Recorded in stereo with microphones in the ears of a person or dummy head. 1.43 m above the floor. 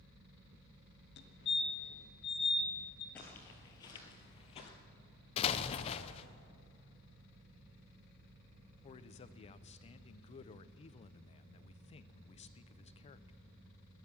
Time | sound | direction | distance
1.2 | a fire alarm | 50° left (ahead or behind) | 1.5 m
3.1 | footsteps | 10° left (ahead or behind) | 1.5 m
5.4 | an explosion | 30° left (ahead or behind) | 0.6 m
8.8 | a man speaking | 35° left (ahead or behind) | 0.5 m